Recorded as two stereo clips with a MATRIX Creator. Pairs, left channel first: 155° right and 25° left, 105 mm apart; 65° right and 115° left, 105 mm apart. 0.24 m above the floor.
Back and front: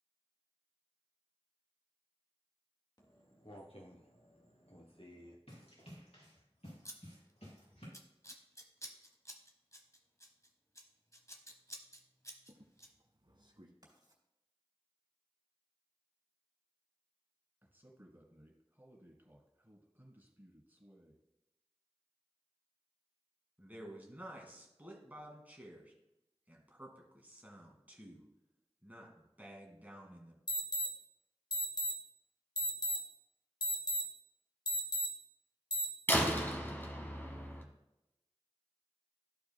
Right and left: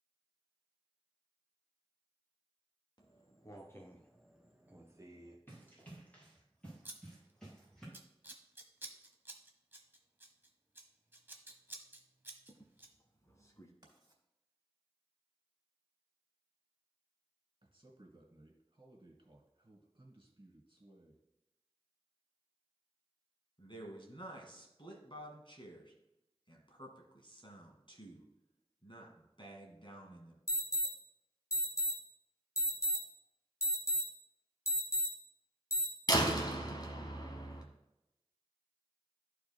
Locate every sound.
3.0 s footsteps: 115° right, 2.5 m; by 5.4 s 160° left, 2 m
5.5 s running footsteps: 135° right, 4 m; by 7.8 s 155° right, 5.5 m
6.8 s scissors: 170° left, 1.0 m
12.5 s a squeak: 10° right, 1.1 m
13.8 s writing: 70° left, 3 m
17.6 s a man speaking: 90° left, 2.5 m
23.6 s a man speaking: 50° right, 1.8 m
30.5 s an alarm: 125° right, 1.4 m
36.1 s a door slam: 95° right, 1.2 m